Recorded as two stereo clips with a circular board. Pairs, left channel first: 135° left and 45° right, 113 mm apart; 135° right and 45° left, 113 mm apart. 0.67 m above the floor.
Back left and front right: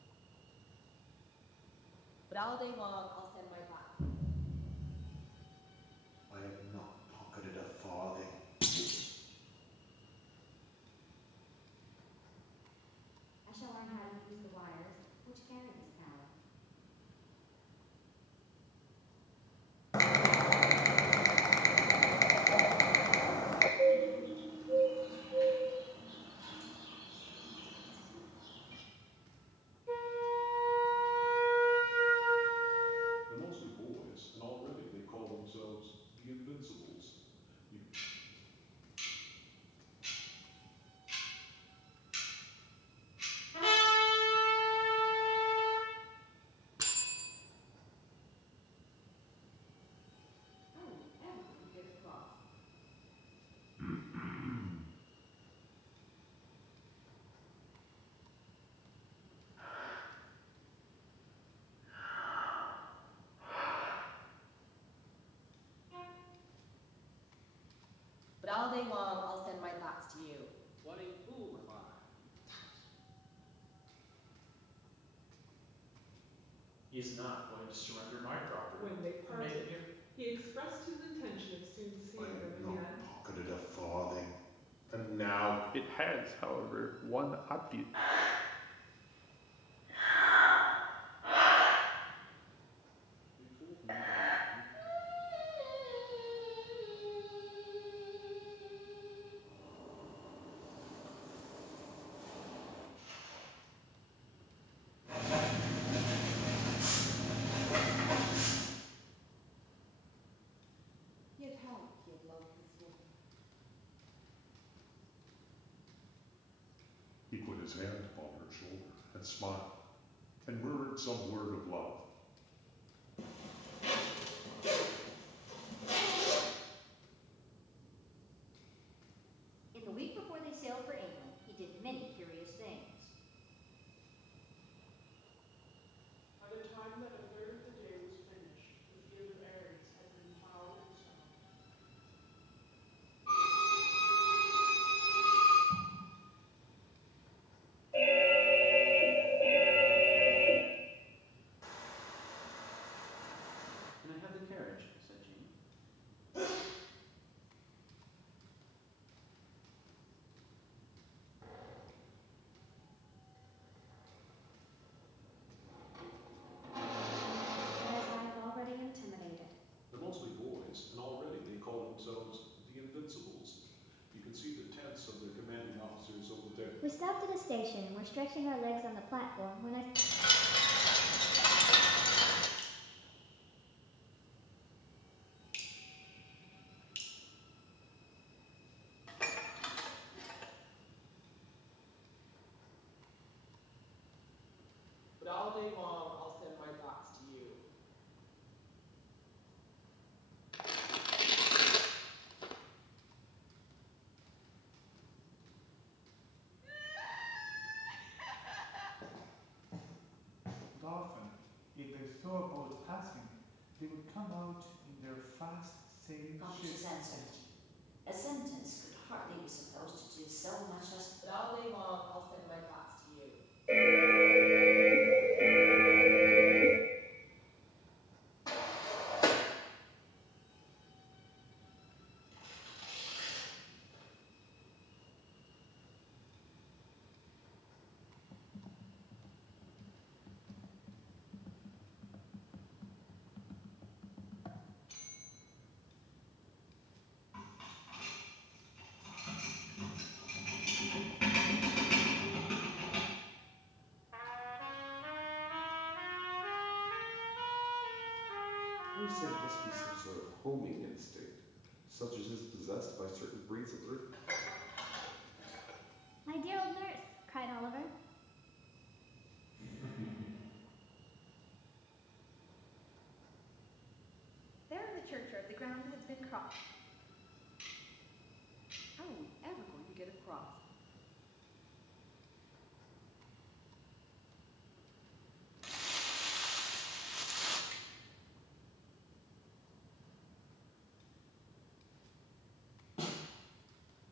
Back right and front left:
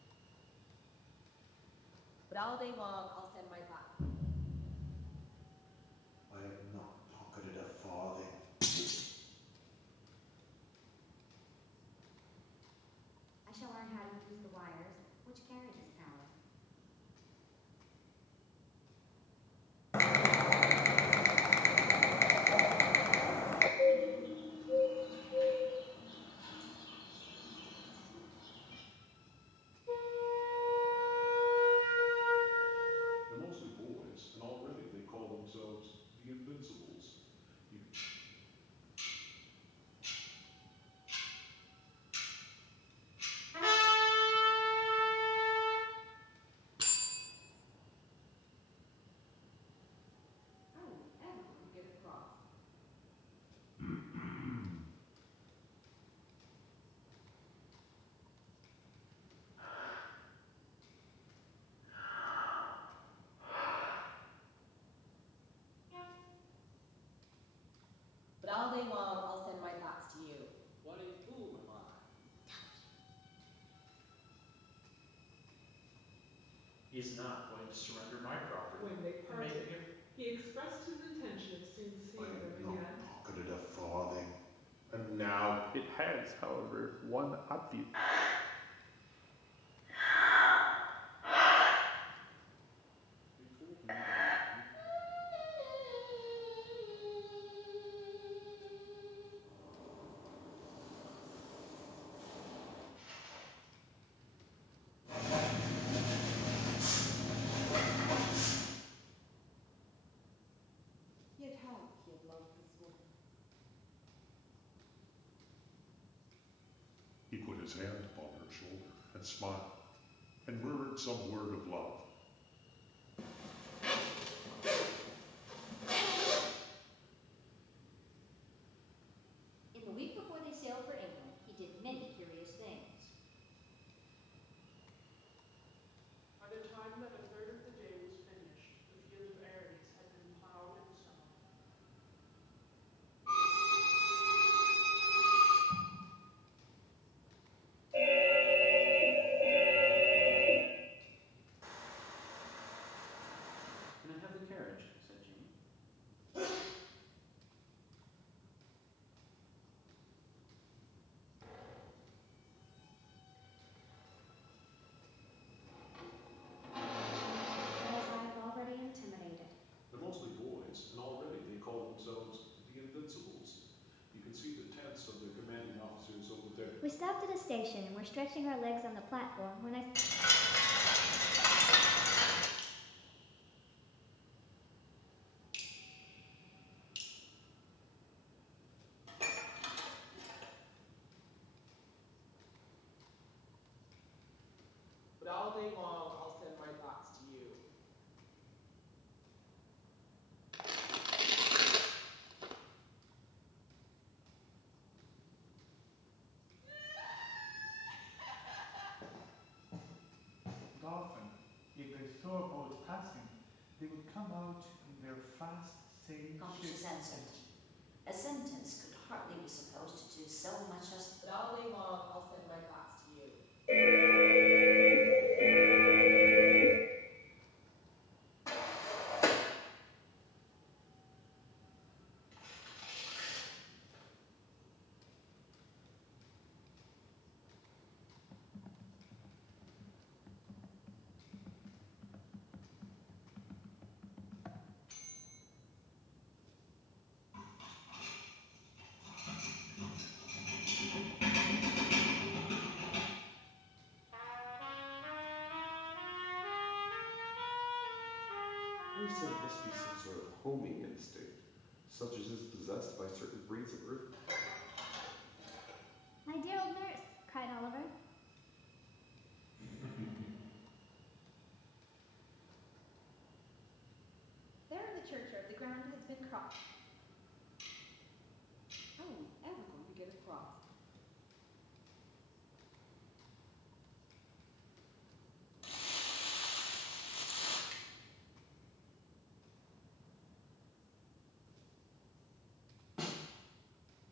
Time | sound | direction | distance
2.3 | a woman speaking | 160° right | 0.5 m
4.0 | a thud | straight ahead | 1.5 m
6.3 | a man speaking | 150° right | 3 m
8.6 | a clunk | 170° left | 0.6 m
13.5 | a woman speaking | 135° left | 2 m
19.9 | typing on a keyboard | 175° left | 0.5 m
23.8 | a bird | 95° right | 0.9 m
29.9 | a flute | 115° right | 1.6 m
33.3 | a man speaking | 115° left | 1.7 m
37.9 | ticking | 130° right | 4 m
43.5 | a trumpet | 110° left | 3 m
46.8 | a bell | 10° left | 1.2 m
50.7 | a woman speaking | 170° left | 3 m
53.8 | throat clearing | 130° right | 1.2 m
59.6 | breathing | 135° right | 4 m
65.9 | a violin | 130° right | 4 m
68.4 | a woman speaking | 50° left | 1.1 m
70.8 | a man speaking | 35° left | 1.8 m
72.5 | whispering | 125° left | 1.2 m
76.9 | a man speaking | 75° right | 3 m
78.8 | a woman speaking | 10° left | 1.7 m
82.2 | a man speaking | 95° left | 2 m
85.7 | a man speaking | 65° left | 0.5 m
87.9 | breathing | 50° right | 1.4 m
93.4 | a man speaking | 145° left | 1.1 m
94.7 | singing | 120° right | 3 m
99.4 | a zipper | 145° right | 4 m
103.0 | crumpling | 30° right | 2.5 m
105.0 | writing | 115° right | 3 m
111.4 | a woman speaking | 50° right | 1.1 m
117.3 | a man speaking | 135° left | 1.2 m
123.2 | a zipper | 145° left | 1.1 m
129.7 | a woman speaking | 25° left | 1.4 m
136.4 | a woman speaking | 130° left | 4 m
143.3 | a violin | 170° left | 3.5 m
145.7 | an explosion | straight ahead | 1.8 m
147.9 | an alarm | 90° left | 1.6 m
151.6 | crushing | 95° left | 0.9 m
154.0 | a man speaking | 15° right | 1.4 m
156.3 | a sneeze | 90° left | 2 m
161.4 | a sliding door | 25° right | 0.9 m
167.8 | a woman speaking | straight ahead | 1.4 m
169.9 | a man speaking | 85° right | 2 m
176.8 | a woman speaking | 40° right | 0.6 m
179.9 | a chime | 165° left | 0.6 m
182.6 | dripping | 75° left | 1.0 m
189.1 | dishes clattering | 55° left | 0.9 m
195.2 | a woman speaking | 170° left | 1.7 m
200.5 | tearing paper | 90° left | 0.5 m
206.6 | crying | 35° left | 0.9 m
209.0 | footsteps | straight behind | 3 m
210.7 | a man speaking | 30° right | 3 m
216.4 | a woman speaking | 40° right | 2.5 m
221.2 | a woman speaking | 175° right | 3 m
223.7 | an alarm | 125° right | 0.5 m
228.5 | a sliding door | 175° left | 0.8 m
232.3 | tearing paper | 150° left | 3.5 m
238.3 | typing on a keyboard | 145° left | 0.5 m
244.9 | a bell | 140° left | 3.5 m
247.3 | a rattle | 140° right | 4 m
254.1 | a trumpet | 15° left | 1.0 m
258.9 | a man speaking | 55° right | 2.0 m
264.1 | dishes clattering | 65° left | 1.9 m
266.3 | a woman speaking | 100° right | 0.7 m
269.5 | laughter | 175° right | 3 m
274.7 | a woman speaking | 70° left | 1.1 m
276.5 | ticking | 30° left | 2 m
279.0 | a woman speaking | 40° left | 0.9 m
285.6 | crumpling | 130° right | 0.8 m
287.7 | tapping | 20° right | 1.2 m
293.0 | a snare drum | 130° left | 3 m